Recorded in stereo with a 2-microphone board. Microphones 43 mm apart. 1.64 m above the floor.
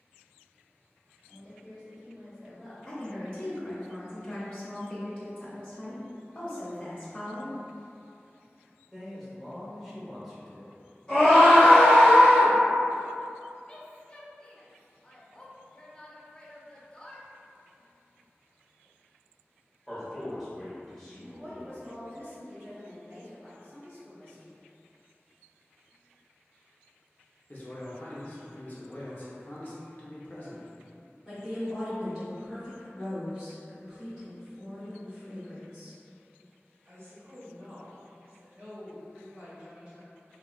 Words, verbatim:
And if you're thinking when I said, well, I can hurry too, cried Phronsie, drawing her small figure to its utmost height. Oh, so fast, Polly. Stay as long as she wants you to. His Royal Highness, the Prince of Wales, promised to be present. Like the embodiment of a perfect rose, complete in form and fragrance. I suppose not. No goodbye, Johnny.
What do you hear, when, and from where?
1.3 s a woman speaking: 20° right (ahead or behind), 1.8 m
2.9 s a woman speaking: 20° left (ahead or behind), 0.7 m
8.9 s a man speaking: 5° left (ahead or behind), 1.1 m
11.1 s a scream: 15° left (ahead or behind), 1.0 m
13.7 s a woman speaking: 20° left (ahead or behind), 0.5 m
19.9 s a man speaking: 5° left (ahead or behind), 1.2 m
21.3 s a woman speaking: 50° right (ahead or behind), 1.5 m
27.5 s a man speaking: 40° left (ahead or behind), 0.9 m
31.2 s a woman speaking: 5° right (ahead or behind), 1.3 m
36.9 s a woman speaking: 60° right (ahead or behind), 1.0 m
38.5 s a woman speaking: 25° right (ahead or behind), 1.8 m